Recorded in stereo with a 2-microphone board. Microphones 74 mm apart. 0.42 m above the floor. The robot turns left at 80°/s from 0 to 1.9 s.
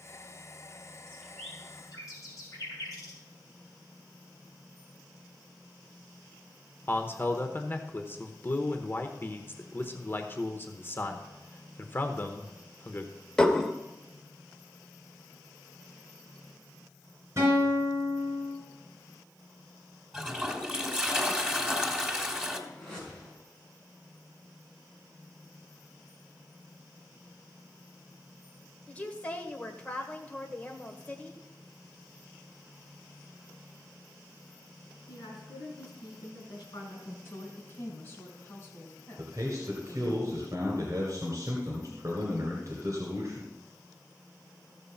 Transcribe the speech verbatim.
Hans held up a necklace of blue and white beads that glistened like jewels in the sun, and from them hung a Did you say you were traveling toward the Emerald City? The paste that kills is found to have some symptoms preliminary to dissolution.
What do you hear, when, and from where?
1.1 s a bird: 20° right (ahead or behind), 5.5 m; by 3.2 s 45° left (ahead or behind), 5.5 m
6.9 s a man speaking: 30° left (ahead or behind), 0.9 m
13.4 s dishes clattering: 10° left (ahead or behind), 0.9 m
17.4 s a guitar: 35° right (ahead or behind), 4 m
20.1 s a toilet flushing: 5° right (ahead or behind), 1.4 m
22.7 s a whoosh: 10° left (ahead or behind), 5 m
28.9 s a woman speaking: 20° left (ahead or behind), 1.4 m
35.1 s a woman speaking: 70° left (ahead or behind), 3.5 m
37.2 s a woman speaking: 30° left (ahead or behind), 3 m
39.2 s a man speaking: 45° right (ahead or behind), 2 m